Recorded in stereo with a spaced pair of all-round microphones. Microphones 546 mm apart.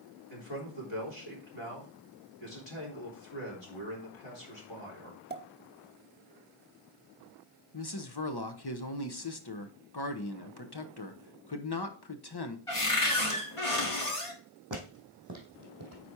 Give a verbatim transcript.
In front of the bell-shaped mouth is a tangle of threads wherein the passers-by are. Missus Verloc, his only sister, guardian, and protector, could not pretend...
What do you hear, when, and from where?
0.3 s a man speaking: 50° left (ahead or behind), 3.5 m
5.3 s a pop: 20° right (ahead or behind), 0.9 m
7.7 s a man speaking: 45° left (ahead or behind), 0.9 m
12.7 s a cupboard door: 70° left (ahead or behind), 1.5 m
14.7 s footsteps: 35° right (ahead or behind), 3 m; by 16.2 s 25° right (ahead or behind), 2 m